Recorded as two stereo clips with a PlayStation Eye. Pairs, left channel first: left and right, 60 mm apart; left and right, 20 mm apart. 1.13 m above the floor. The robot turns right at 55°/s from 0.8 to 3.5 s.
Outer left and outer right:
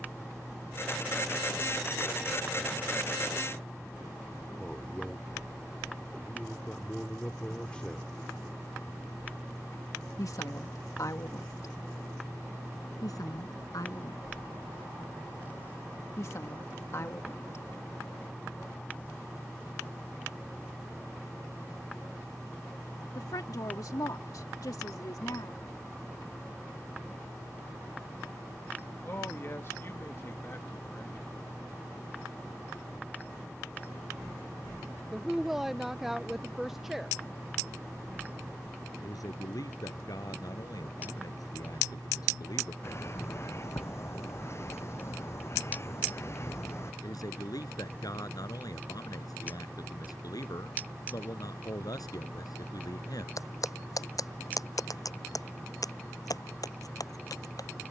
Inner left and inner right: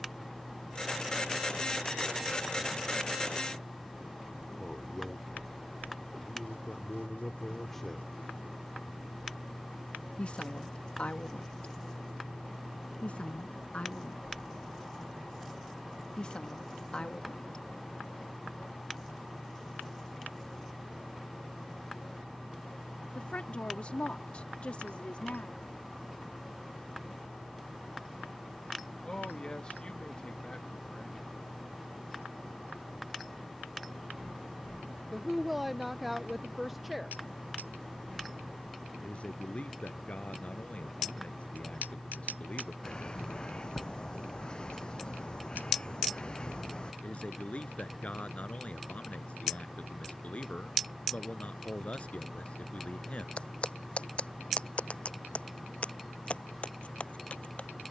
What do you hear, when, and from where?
4.6 s a man speaking: 15° left (ahead or behind)
10.2 s a woman speaking: 70° left (ahead or behind)
13.0 s a woman speaking: 80° left
16.2 s a woman speaking: 50° left (ahead or behind)
23.1 s a woman speaking: 75° left (ahead or behind)
29.1 s a man speaking: 45° left (ahead or behind)
35.1 s a woman speaking: 5° right (ahead or behind)
39.0 s a man speaking: 90° left
42.8 s a bird: 45° left (ahead or behind)
47.0 s a man speaking: 85° left
53.4 s footsteps: 65° left (ahead or behind); by 57.7 s 75° left (ahead or behind)